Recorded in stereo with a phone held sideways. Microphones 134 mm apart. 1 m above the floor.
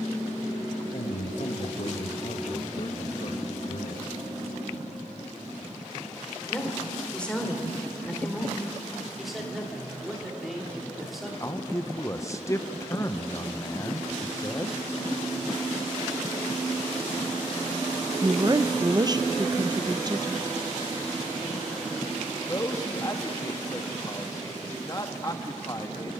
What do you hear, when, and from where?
0.9 s a man speaking: 60° left (ahead or behind), 1.6 m
6.5 s a woman speaking: 10° left (ahead or behind), 3 m
9.2 s a man speaking: centre (ahead or behind), 3 m
11.4 s a man speaking: 25° left (ahead or behind), 0.8 m
18.2 s a woman speaking: 30° right (ahead or behind), 0.6 m
22.5 s a man speaking: 25° left (ahead or behind), 1.4 m